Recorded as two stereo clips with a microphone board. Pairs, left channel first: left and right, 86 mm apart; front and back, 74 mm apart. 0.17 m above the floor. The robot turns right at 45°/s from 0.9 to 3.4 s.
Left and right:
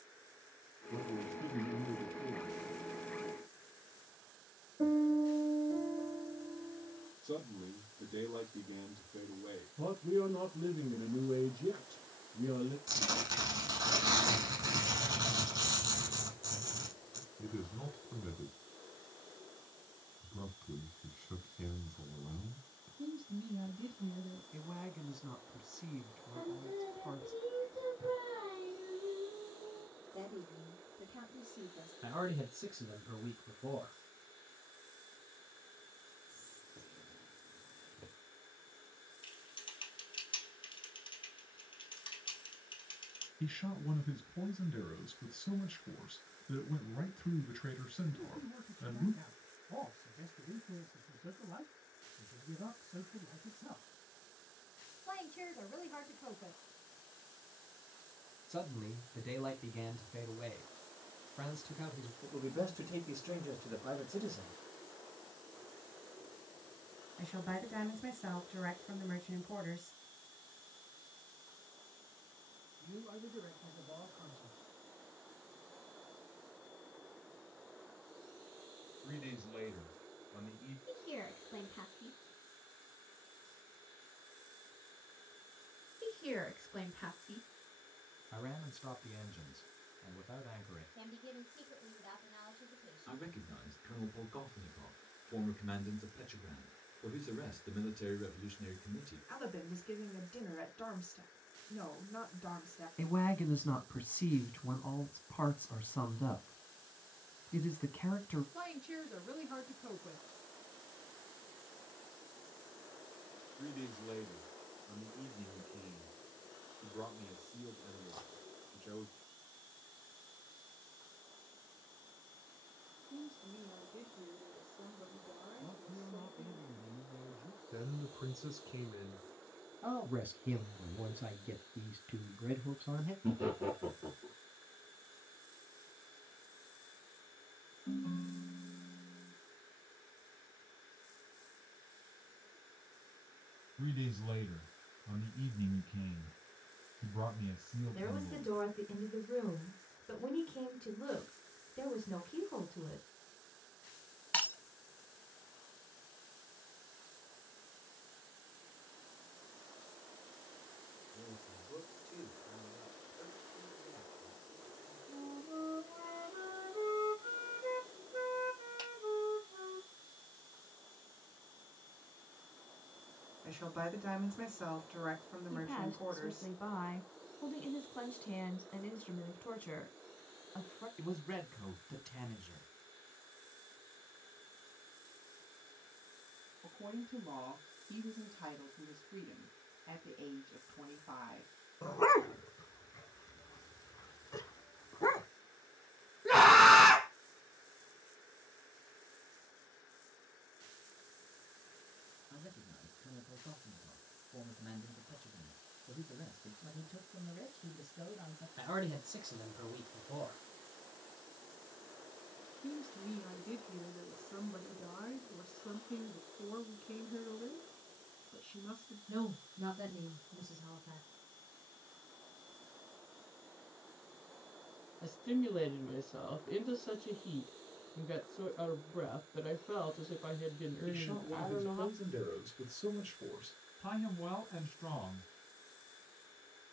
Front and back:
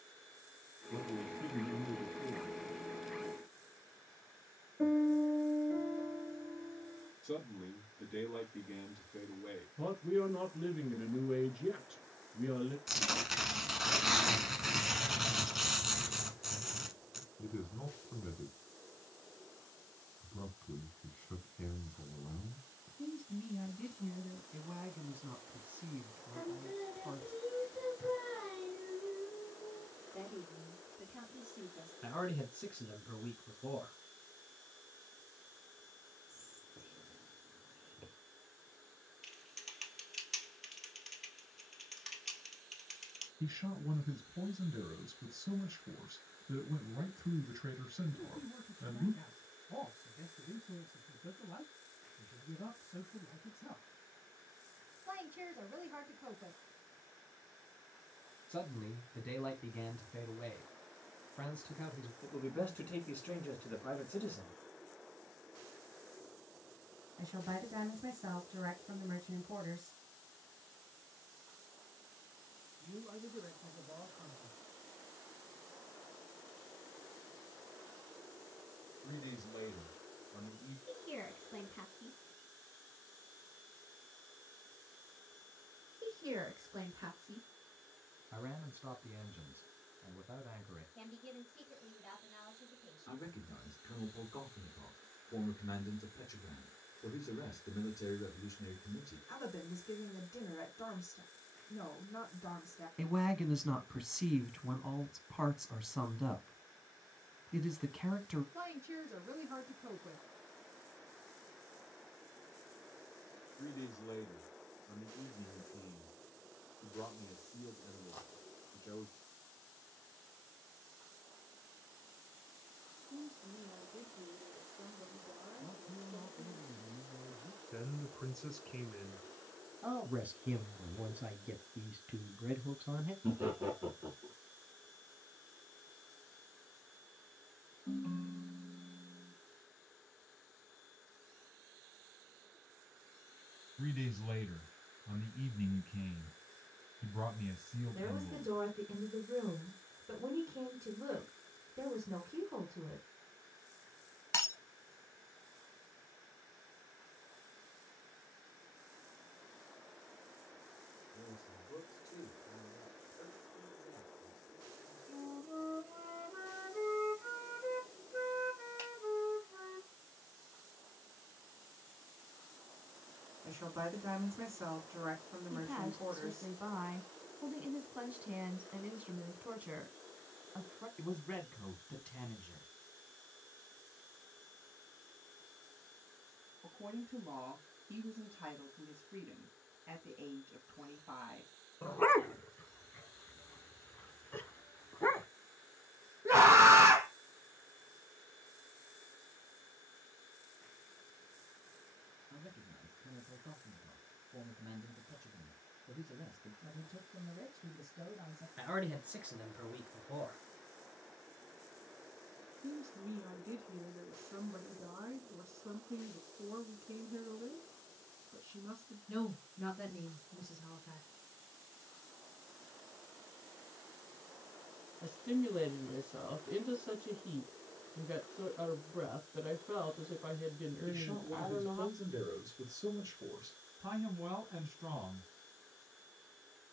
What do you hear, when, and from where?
0.9 s a man speaking: 145° right, 1.8 m; by 2.6 s 70° right, 1.8 m
4.8 s a piano: 105° right, 2.5 m
7.2 s a man speaking: 90° right, 3 m
9.8 s a man speaking: 100° right, 1.8 m
12.9 s tearing paper: 95° right, 0.9 m
17.4 s a man speaking: 5° left, 1.3 m
23.0 s a woman speaking: 80° right, 3.5 m
24.5 s a man speaking: 165° right, 1.2 m
26.3 s singing: 90° right, 2.5 m
30.1 s a woman speaking: 85° right, 3 m
32.0 s a man speaking: 65° right, 1.3 m
36.3 s whispering: 100° right, 2 m
39.2 s typing on a keyboard: 90° left, 1.2 m
43.4 s a man speaking: 170° left, 2.0 m
48.1 s a man speaking: 45° right, 2.5 m
55.1 s a woman speaking: 145° left, 1.3 m
58.5 s a man speaking: 5° left, 1.1 m
62.2 s a man speaking: 60° right, 2 m
67.2 s a woman speaking: straight behind, 2 m
72.8 s a man speaking: 130° right, 2 m
79.0 s a man speaking: 15° right, 2.5 m
80.9 s a woman speaking: 55° left, 1.4 m
86.0 s a woman speaking: 175° left, 1.8 m
88.3 s a man speaking: 175° left, 1.1 m
91.0 s a woman speaking: 80° right, 3.5 m
93.1 s a man speaking: 5° left, 2.5 m
99.3 s a woman speaking: 15° left, 2 m
103.0 s a man speaking: 105° left, 1.0 m
108.5 s a woman speaking: 165° right, 1.2 m
113.6 s a man speaking: 5° right, 2 m
118.1 s a dropped coin: 70° right, 2.5 m
123.1 s a woman speaking: 140° right, 3 m
125.6 s a man speaking: 145° right, 3.5 m
127.7 s a man speaking: 80° right, 1.6 m
129.8 s a man speaking: 135° right, 1.2 m
133.2 s laughter: 130° right, 2 m
137.9 s a ringtone: 100° left, 1.4 m
143.8 s a man speaking: 80° right, 3.5 m
147.9 s a woman speaking: 165° left, 2 m
154.3 s breaking glass: 25° left, 1.0 m
161.1 s a man speaking: 5° left, 2.5 m
165.1 s a flute: 95° right, 3 m
168.8 s a finger snap: 135° right, 3 m
173.4 s a woman speaking: 165° right, 2 m
175.5 s a woman speaking: 140° left, 1.1 m
181.0 s a man speaking: 20° left, 1.4 m
186.6 s a woman speaking: 125° right, 3 m
191.8 s a dog barking: 55° left, 0.5 m
196.2 s a scream: straight behind, 1.4 m
202.3 s a man speaking: straight behind, 2 m
206.6 s a man speaking: 175° right, 2.5 m
208.6 s a man speaking: 115° right, 2 m
212.6 s a woman speaking: 165° left, 1.4 m
219.1 s a woman speaking: 80° right, 2 m
225.0 s a woman speaking: 175° left, 1.0 m
230.9 s a man speaking: 145° right, 2.5 m
233.8 s a man speaking: 160° left, 2 m